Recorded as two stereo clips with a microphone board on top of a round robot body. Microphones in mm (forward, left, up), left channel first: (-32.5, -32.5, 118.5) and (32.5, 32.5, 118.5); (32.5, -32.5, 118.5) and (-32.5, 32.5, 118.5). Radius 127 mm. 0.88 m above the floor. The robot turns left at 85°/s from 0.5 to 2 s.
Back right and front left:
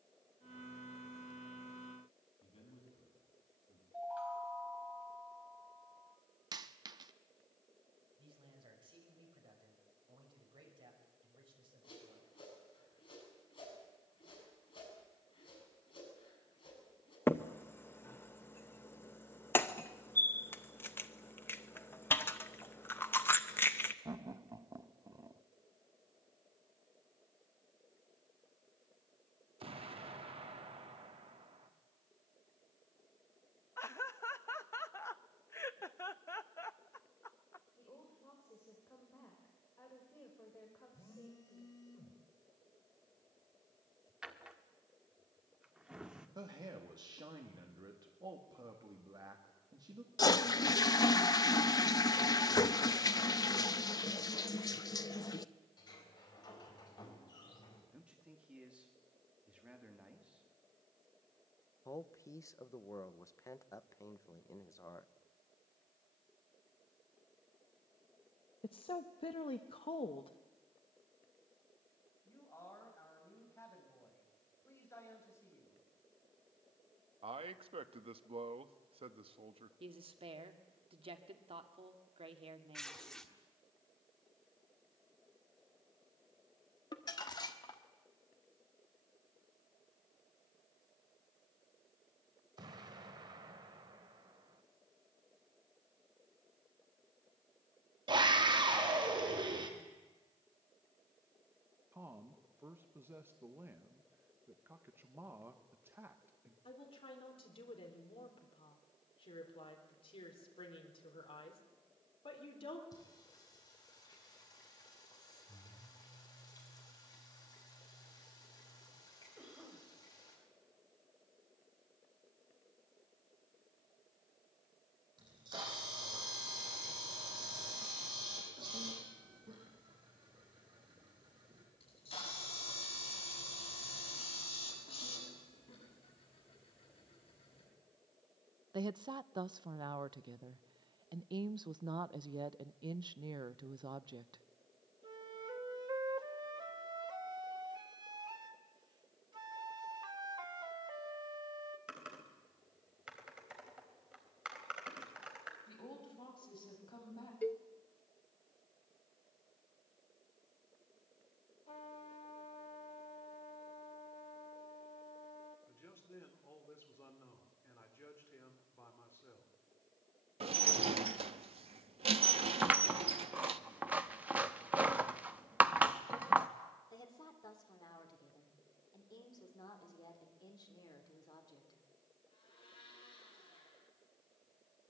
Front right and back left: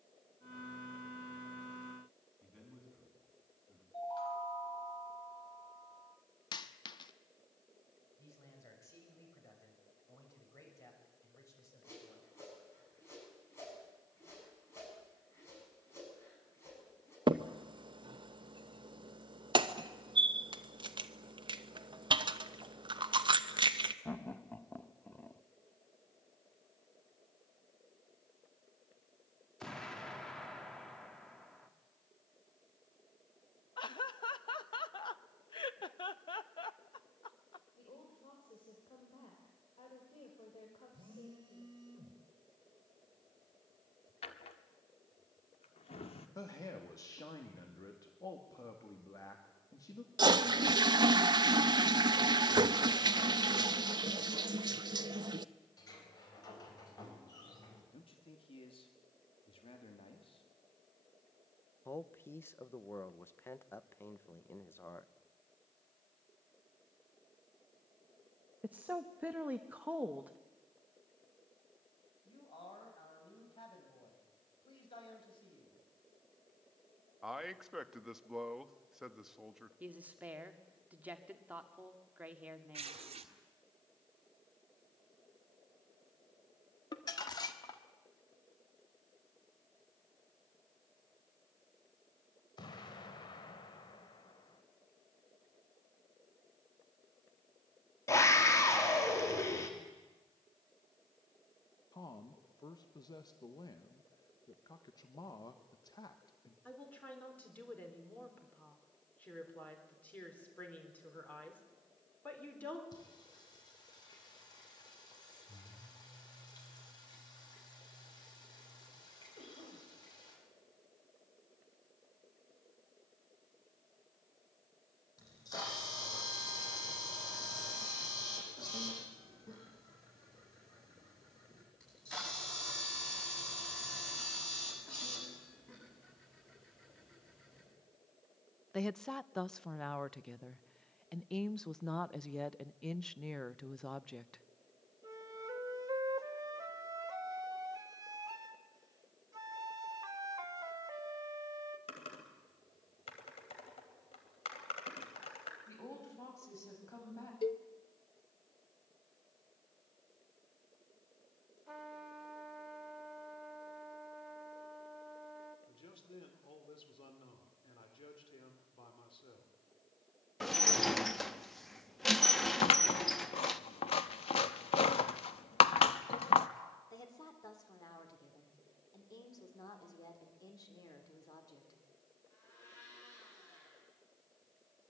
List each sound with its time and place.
2.4 s a man speaking: 125° right, 8 m
3.9 s a chime: 25° right, 0.7 m
6.5 s a dropped coin: straight ahead, 0.8 m
8.2 s a man speaking: 15° left, 6 m
11.8 s a whoosh: 110° right, 7 m
17.3 s a crack: 160° left, 1.0 m
24.1 s laughter: 20° left, 0.8 m
29.6 s an explosion: 40° left, 2.0 m
33.8 s laughter: 75° right, 0.9 m
37.8 s a woman speaking: 70° right, 3.5 m
40.9 s a phone buzzing: 175° left, 2.0 m
44.2 s a drawer: 35° right, 1.3 m
46.4 s a man speaking: 5° left, 2.5 m
50.2 s a toilet flushing: 175° left, 0.7 m
55.8 s a sliding door: 90° right, 4.5 m
57.9 s a man speaking: 30° right, 2.0 m
61.9 s a man speaking: 95° right, 1.0 m
68.6 s a woman speaking: 150° right, 0.9 m
72.2 s a man speaking: 75° right, 7 m
77.2 s a man speaking: 50° left, 1.2 m
79.8 s a woman speaking: 60° left, 1.9 m
82.7 s tearing paper: 140° left, 1.5 m
86.9 s crumpling: 90° right, 1.4 m
92.6 s an explosion: straight ahead, 1.2 m
98.1 s a scream: 15° left, 3 m
101.9 s a man speaking: 15° right, 1.3 m
106.7 s a woman speaking: 120° right, 4 m
112.9 s singing: 90° right, 6 m
119.4 s a cough: 30° right, 5 m
125.2 s a camera shutter: 5° left, 9.5 m
131.8 s a camera shutter: 125° right, 9.5 m
138.7 s a woman speaking: 40° left, 0.6 m
145.0 s a flute: 85° left, 1.5 m
151.9 s typing on a keyboard: 35° right, 3 m
155.7 s a woman speaking: 105° right, 6.5 m
157.4 s a cowbell: 65° right, 1.1 m
161.7 s a trumpet: 140° right, 1.8 m
165.7 s a man speaking: 70° right, 3.5 m
170.4 s dishes clattering: 45° left, 0.9 m
172.6 s scissors: 30° right, 0.6 m
176.9 s a woman speaking: 90° right, 3.5 m
182.3 s a blender: 110° right, 7.5 m